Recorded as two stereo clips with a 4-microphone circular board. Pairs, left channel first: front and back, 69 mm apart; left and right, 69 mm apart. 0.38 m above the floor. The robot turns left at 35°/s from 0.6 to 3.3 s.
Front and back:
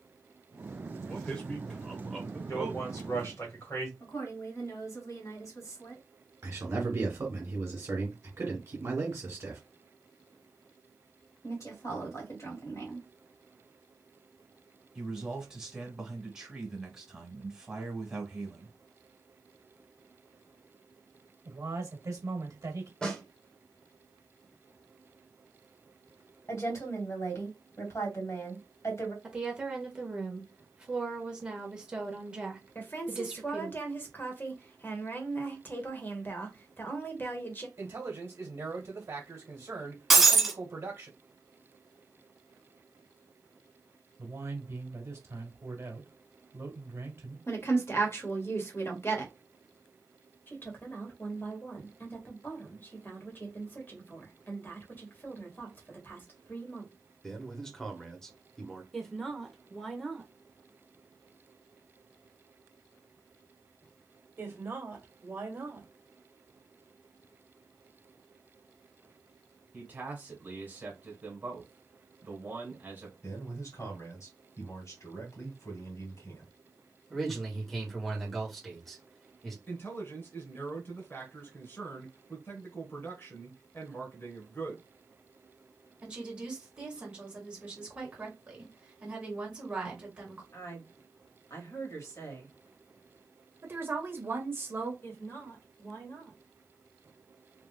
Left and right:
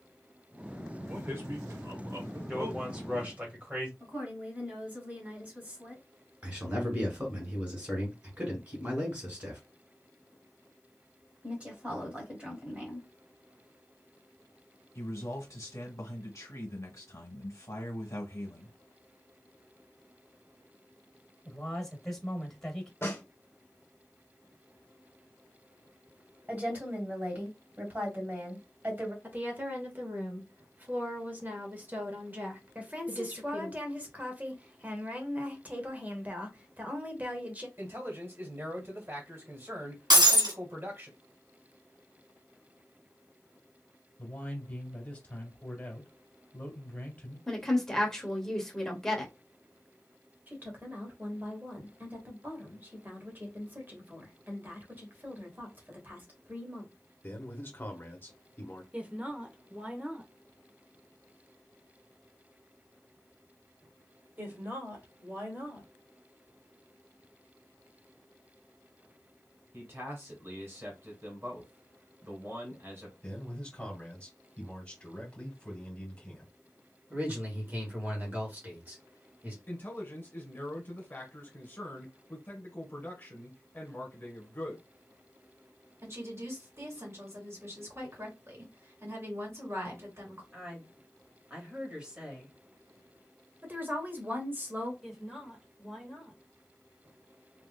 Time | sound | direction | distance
1.1 | a man speaking | 50° right | 1.6 m
2.5 | a man speaking | straight ahead | 2.5 m
4.0 | a woman speaking | 25° right | 2.5 m
6.4 | a man speaking | 150° right | 1.9 m
11.4 | a woman speaking | 25° right | 2.5 m
14.9 | a man speaking | 105° left | 1.2 m
21.4 | a man speaking | 175° left | 1.3 m
23.0 | a snare drum | 65° left | 1.3 m
26.5 | a woman speaking | 30° right | 2.5 m
29.2 | a woman speaking | 115° right | 1.3 m
32.8 | a woman speaking | 35° right | 1.0 m
37.8 | a man speaking | 135° right | 1.7 m
40.1 | breaking glass | 90° right | 1.2 m
44.2 | a man speaking | 155° left | 1.6 m
47.5 | a woman speaking | 10° left | 1.1 m
50.5 | a woman speaking | 40° right | 1.4 m
57.2 | a man speaking | 75° left | 1.0 m
58.9 | a woman speaking | 75° right | 0.8 m
64.4 | a woman speaking | 140° right | 1.7 m
69.7 | a man speaking | 130° right | 1.9 m
73.2 | a man speaking | 20° left | 2.5 m
77.1 | a man speaking | 80° right | 1.6 m
79.7 | a man speaking | 40° left | 1.9 m
86.0 | a woman speaking | 110° right | 1.8 m
90.5 | a woman speaking | 20° right | 1.9 m
93.6 | a woman speaking | 140° right | 1.1 m
95.0 | a woman speaking | 5° right | 1.6 m